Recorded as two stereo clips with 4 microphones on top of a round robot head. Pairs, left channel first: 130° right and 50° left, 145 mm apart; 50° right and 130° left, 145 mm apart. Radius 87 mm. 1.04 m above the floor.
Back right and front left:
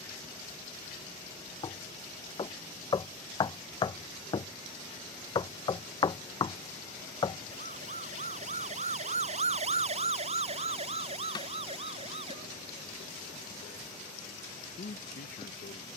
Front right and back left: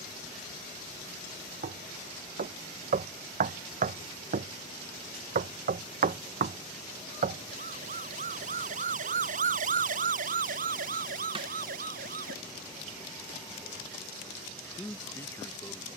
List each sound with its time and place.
1.6 s knocking: 165° left
7.5 s a siren: 90° left; by 12.3 s 100° left
11.3 s a snare drum: 175° left
14.7 s a man speaking: 120° right